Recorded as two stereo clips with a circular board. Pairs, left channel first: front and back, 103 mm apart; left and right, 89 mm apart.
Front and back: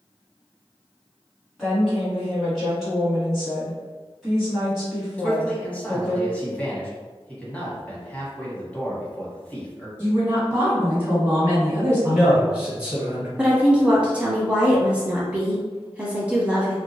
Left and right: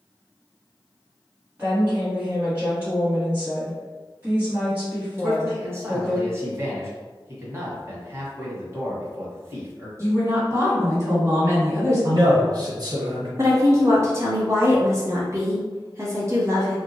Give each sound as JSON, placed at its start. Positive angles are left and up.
{"t": 1.6, "sound": "a woman speaking", "azimuth_deg": -90, "distance_m": 1.4}
{"t": 5.2, "sound": "a man speaking", "azimuth_deg": -65, "distance_m": 1.1}
{"t": 10.0, "sound": "a woman speaking", "azimuth_deg": -120, "distance_m": 1.5}
{"t": 12.0, "sound": "a man speaking", "azimuth_deg": -105, "distance_m": 1.7}
{"t": 13.4, "sound": "a woman speaking", "azimuth_deg": -110, "distance_m": 1.2}